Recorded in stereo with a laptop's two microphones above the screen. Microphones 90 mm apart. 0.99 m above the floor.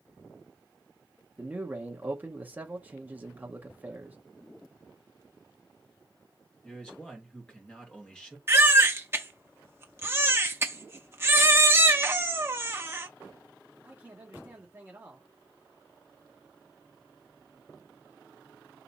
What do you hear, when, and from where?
1.4 s a man speaking: 20° right (ahead or behind), 0.7 m
6.6 s a man speaking: 10° left (ahead or behind), 1.3 m
8.5 s a baby crying: 30° right (ahead or behind), 0.6 m
13.8 s a man speaking: 20° right (ahead or behind), 0.8 m